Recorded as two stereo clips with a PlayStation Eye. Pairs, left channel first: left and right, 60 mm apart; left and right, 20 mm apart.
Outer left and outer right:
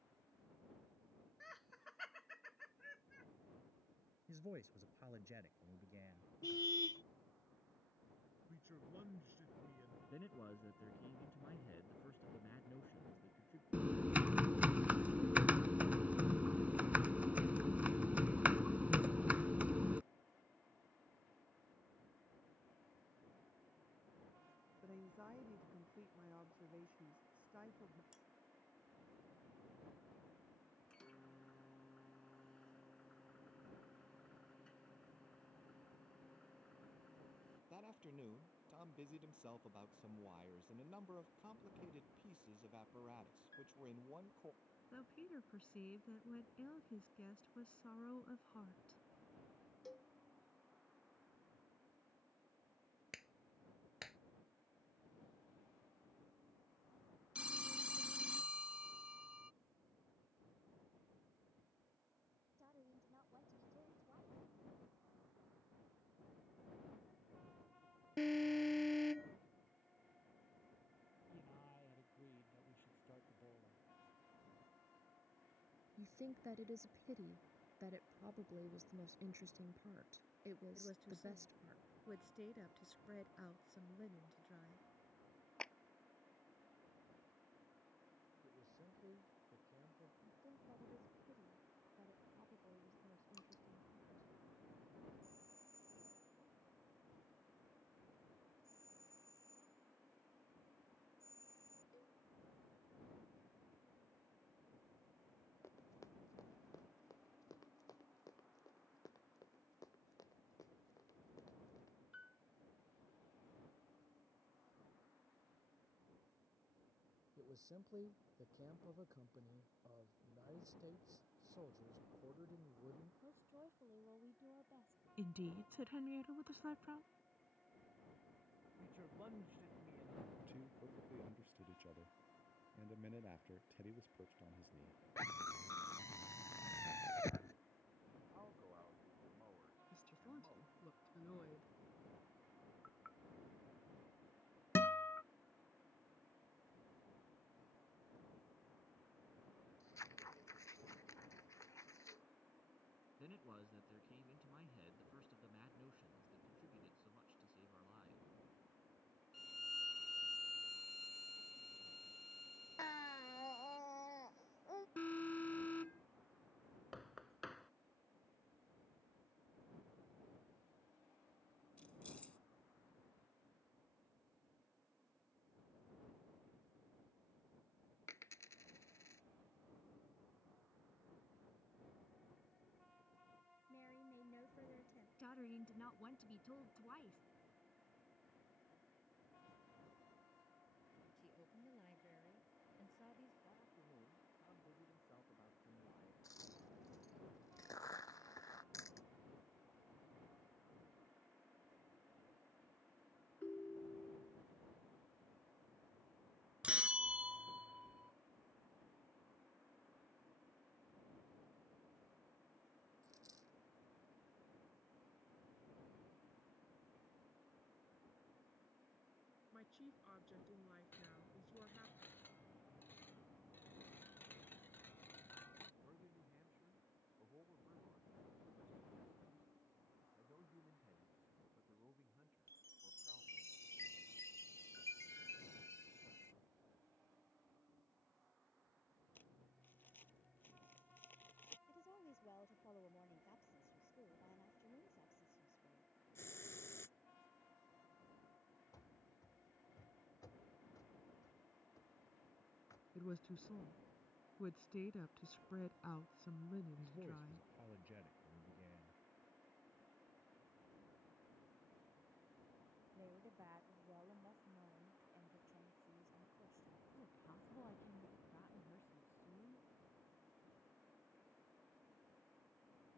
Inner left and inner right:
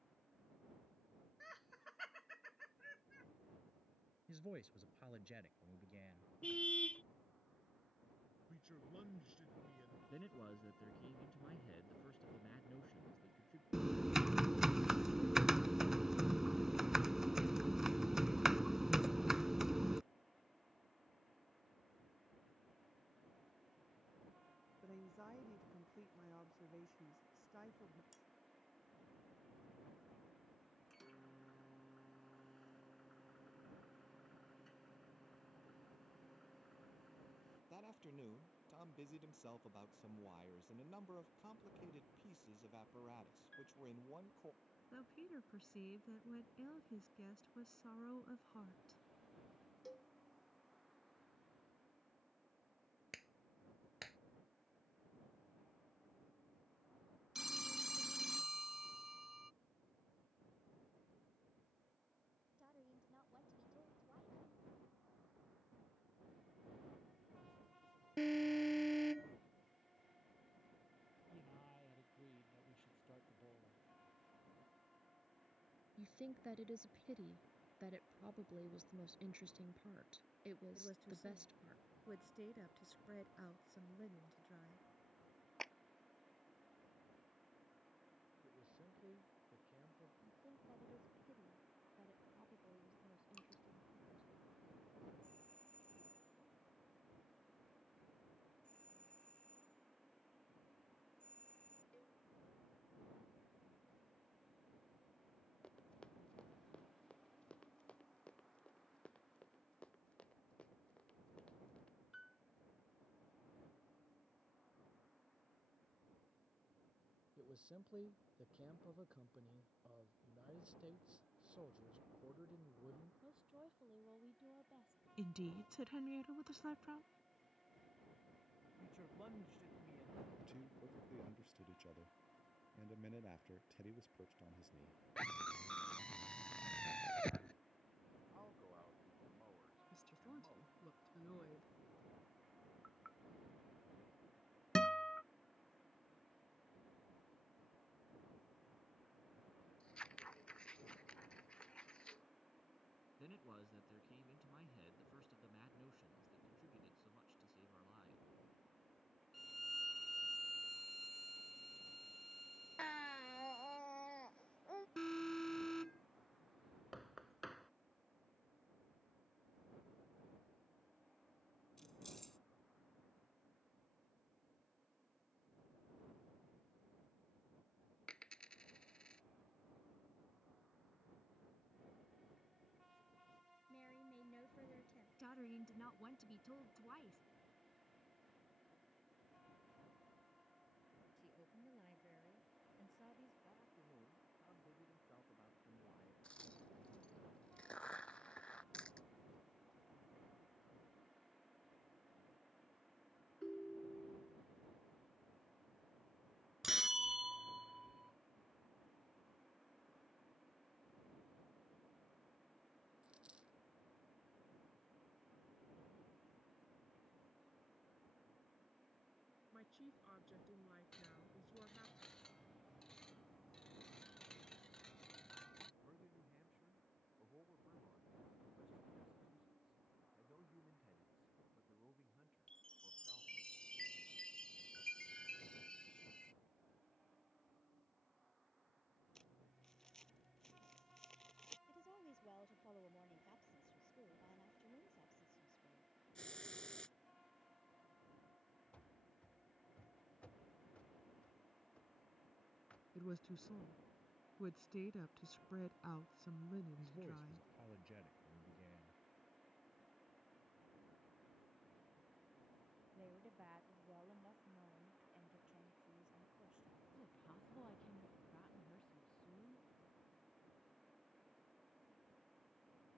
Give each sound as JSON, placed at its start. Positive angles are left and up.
{"t": 1.4, "sound": "laughter", "side_deg": 0}
{"t": 4.3, "sound": "a man speaking", "side_deg": -55}
{"t": 6.4, "sound": "a car horn", "side_deg": 85}
{"t": 8.5, "sound": "a man speaking", "side_deg": -45}
{"t": 10.1, "sound": "a man speaking", "side_deg": 40}
{"t": 13.7, "sound": "typing on a keyboard", "side_deg": -25}
{"t": 24.8, "sound": "a woman speaking", "side_deg": -25}
{"t": 28.1, "sound": "cutlery clinking", "side_deg": -10}
{"t": 30.9, "sound": "a microwave", "side_deg": 15}
{"t": 37.7, "sound": "a man speaking", "side_deg": -20}
{"t": 43.5, "sound": "a piano", "side_deg": 85}
{"t": 44.9, "sound": "a woman speaking", "side_deg": 20}
{"t": 49.9, "sound": "a cowbell", "side_deg": 5}
{"t": 53.1, "sound": "a clap", "side_deg": -5}
{"t": 57.4, "sound": "a phone ringing", "side_deg": -20}
{"t": 62.6, "sound": "a woman speaking", "side_deg": -55}
{"t": 68.2, "sound": "an alarm", "side_deg": 5}
{"t": 71.3, "sound": "a man speaking", "side_deg": 35}
{"t": 76.0, "sound": "a woman speaking", "side_deg": -55}
{"t": 80.8, "sound": "a woman speaking", "side_deg": -5}
{"t": 85.6, "sound": "a clap", "side_deg": 15}
{"t": 88.4, "sound": "a man speaking", "side_deg": -70}
{"t": 90.2, "sound": "a woman speaking", "side_deg": -60}
{"t": 93.3, "sound": "dripping", "side_deg": 85}
{"t": 95.2, "sound": "a doorbell", "side_deg": 75}
{"t": 101.9, "sound": "a cowbell", "side_deg": 85}
{"t": 105.6, "sound": "running footsteps", "side_deg": 55}
{"t": 112.1, "sound": "a piano", "side_deg": -20}
{"t": 117.4, "sound": "a man speaking", "side_deg": -70}
{"t": 123.2, "sound": "a woman speaking", "side_deg": -45}
{"t": 125.2, "sound": "a woman speaking", "side_deg": -35}
{"t": 128.8, "sound": "a man speaking", "side_deg": -30}
{"t": 130.4, "sound": "a man speaking", "side_deg": -30}
{"t": 135.2, "sound": "a scream", "side_deg": 55}
{"t": 138.3, "sound": "a man speaking", "side_deg": -35}
{"t": 139.9, "sound": "a woman speaking", "side_deg": 20}
{"t": 142.8, "sound": "knocking", "side_deg": 0}
{"t": 144.8, "sound": "a guitar", "side_deg": 45}
{"t": 149.8, "sound": "scissors", "side_deg": 60}
{"t": 153.2, "sound": "a man speaking", "side_deg": -20}
{"t": 159.3, "sound": "a violin", "side_deg": 0}
{"t": 162.8, "sound": "a baby crying", "side_deg": 70}
{"t": 165.0, "sound": "an alarm", "side_deg": 30}
{"t": 166.9, "sound": "knocking", "side_deg": 0}
{"t": 171.8, "sound": "keys jangling", "side_deg": 20}
{"t": 178.1, "sound": "a dropped coin", "side_deg": 55}
{"t": 183.7, "sound": "a woman speaking", "side_deg": 45}
{"t": 185.2, "sound": "a woman speaking", "side_deg": 20}
{"t": 191.2, "sound": "a woman speaking", "side_deg": 5}
{"t": 193.4, "sound": "a man speaking", "side_deg": 70}
{"t": 196.2, "sound": "a crack", "side_deg": 70}
{"t": 198.7, "sound": "chewing", "side_deg": 60}
{"t": 203.4, "sound": "a ringtone", "side_deg": 35}
{"t": 206.6, "sound": "a bell", "side_deg": -20}
{"t": 213.0, "sound": "a dropped coin", "side_deg": -70}
{"t": 219.5, "sound": "a woman speaking", "side_deg": -5}
{"t": 220.9, "sound": "a clink", "side_deg": 35}
{"t": 225.8, "sound": "a man speaking", "side_deg": -30}
{"t": 232.5, "sound": "a chime", "side_deg": 50}
{"t": 239.2, "sound": "crumpling", "side_deg": 30}
{"t": 241.7, "sound": "a woman speaking", "side_deg": 45}
{"t": 246.2, "sound": "a hiss", "side_deg": 45}
{"t": 248.7, "sound": "running footsteps", "side_deg": 75}
{"t": 252.9, "sound": "a woman speaking", "side_deg": 20}
{"t": 256.8, "sound": "a man speaking", "side_deg": -30}
{"t": 262.9, "sound": "a woman speaking", "side_deg": -50}
{"t": 266.9, "sound": "a woman speaking", "side_deg": 45}